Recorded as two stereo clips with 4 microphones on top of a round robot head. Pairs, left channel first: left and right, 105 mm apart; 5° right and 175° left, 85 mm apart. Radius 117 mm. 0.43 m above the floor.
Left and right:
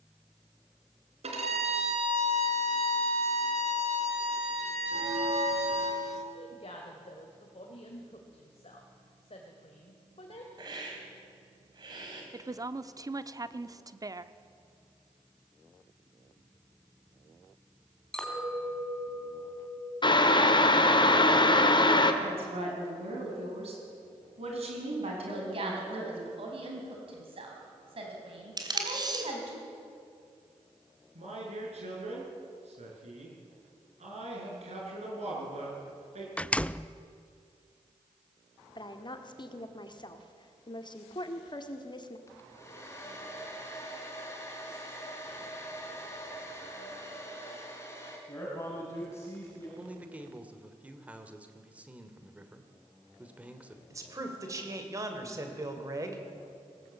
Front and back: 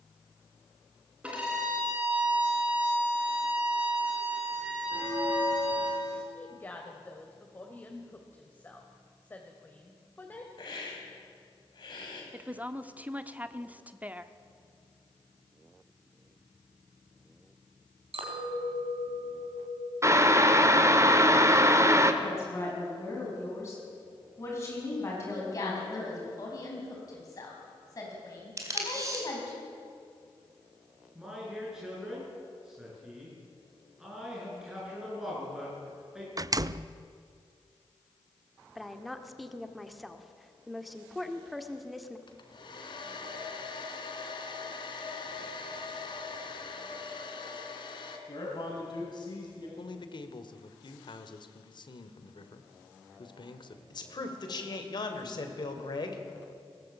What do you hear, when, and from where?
1.2 s a violin: 110° right, 3 m
4.9 s a bell: 75° right, 2.5 m
6.3 s a woman speaking: 60° left, 2.5 m
10.6 s a hiss: 40° right, 3.5 m
12.3 s a woman speaking: 125° right, 0.9 m
18.1 s a clink: 175° left, 3 m
20.0 s boiling: 125° left, 1.7 m
22.2 s a woman speaking: 65° right, 5.5 m
25.3 s a woman speaking: 55° right, 4.5 m
28.6 s tape being pulled: 135° right, 2.5 m
31.1 s a man speaking: 100° right, 6 m
36.4 s a door slam: 165° left, 0.6 m
38.8 s a woman speaking: 85° left, 1.8 m
42.3 s a hair dryer: 20° left, 2.5 m
48.3 s a man speaking: 25° left, 3.5 m
49.8 s a man speaking: 15° right, 1.6 m
53.9 s a man speaking: 35° right, 2.5 m